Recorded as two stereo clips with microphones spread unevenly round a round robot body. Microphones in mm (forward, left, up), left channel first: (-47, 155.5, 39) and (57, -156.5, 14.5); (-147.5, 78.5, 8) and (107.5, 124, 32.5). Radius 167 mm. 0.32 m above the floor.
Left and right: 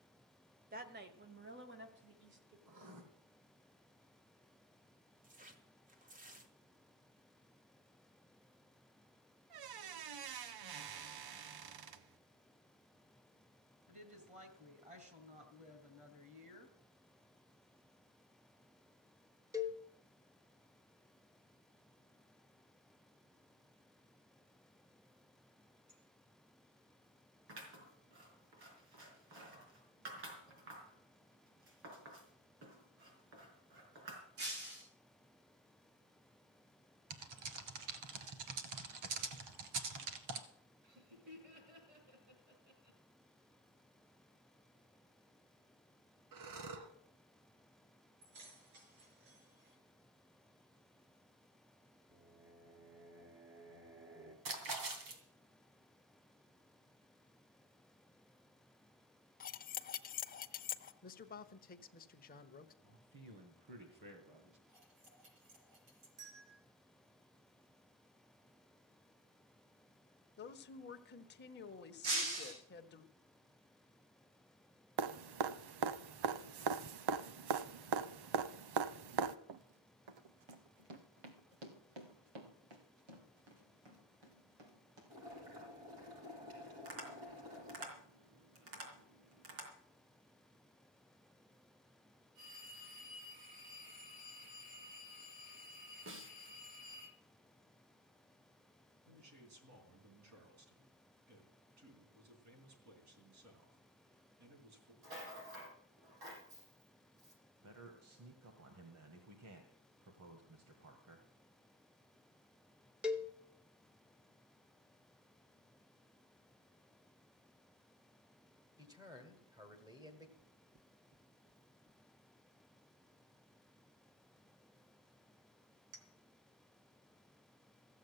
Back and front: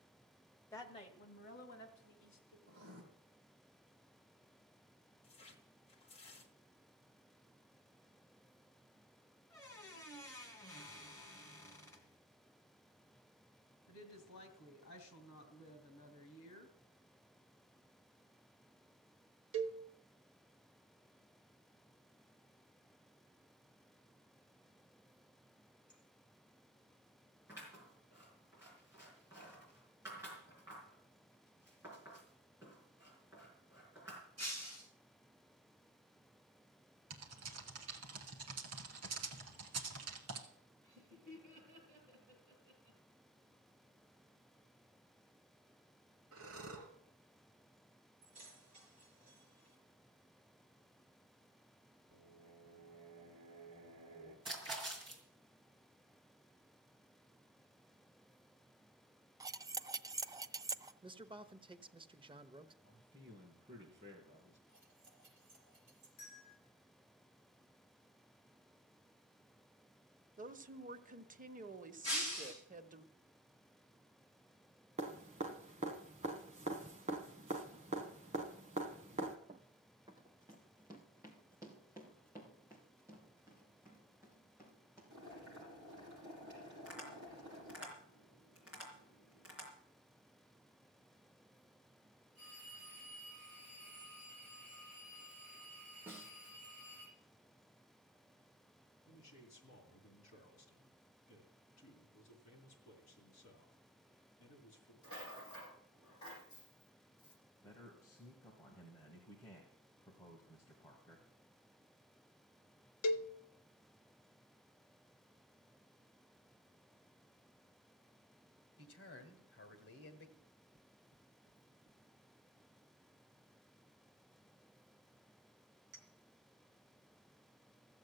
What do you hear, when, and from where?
0.7 s a woman speaking: 105° right, 1.1 m; by 2.6 s 125° right, 3 m
2.7 s writing: 50° right, 3 m
5.2 s tearing paper: 120° right, 1.5 m
9.5 s a squeak: 90° right, 0.8 m
13.9 s a woman speaking: 135° right, 3 m
19.5 s a cowbell: straight ahead, 1.2 m
25.9 s a clink: 75° right, 8 m
27.5 s scissors: 75° right, 4.5 m
34.4 s breaking glass: 65° right, 4 m
37.1 s typing on a keyboard: 40° right, 1.3 m
40.8 s laughter: 55° right, 5.5 m
46.3 s breathing: 45° right, 1.5 m
48.2 s keys jangling: 60° right, 4.5 m
52.1 s singing: 20° right, 2.5 m
54.5 s a splash: 65° right, 3 m
59.4 s cutlery clinking: 80° left, 0.7 m
61.0 s a man speaking: 70° left, 1.0 m
62.8 s a man speaking: 65° right, 4 m
64.7 s cutlery clinking: 50° right, 5.5 m
66.2 s a bell: 105° right, 8.5 m
70.4 s a woman speaking: 60° left, 1.1 m
72.0 s breaking glass: 90° right, 4.5 m
75.0 s dripping: 60° right, 0.7 m
79.5 s running footsteps: 55° right, 0.6 m; by 85.0 s 75° right, 5.5 m
85.1 s boiling: 50° right, 6 m
86.8 s tapping: 75° right, 3.5 m
92.3 s a phone ringing: 105° right, 9.5 m
96.1 s a snare drum: 75° right, 1.3 m
99.0 s a man speaking: 105° right, 3.5 m
105.0 s a rattle: 95° right, 8 m
107.6 s a man speaking: 95° right, 1.5 m
113.0 s a cowbell: 155° right, 0.7 m
118.8 s a man speaking: 145° right, 2 m
120.4 s footsteps: 85° right, 0.6 m; by 122.0 s 5° left, 1.5 m
125.9 s a clink: 45° right, 2.0 m